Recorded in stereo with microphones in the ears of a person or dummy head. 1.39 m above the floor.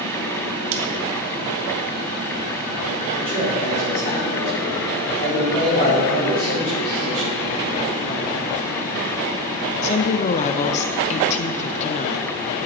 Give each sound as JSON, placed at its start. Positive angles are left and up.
{"t": 0.7, "sound": "scissors", "side_deg": -35, "distance_m": 2.0}
{"t": 3.2, "sound": "a man speaking", "side_deg": 45, "distance_m": 4.0}
{"t": 9.8, "sound": "a woman speaking", "side_deg": 40, "distance_m": 0.7}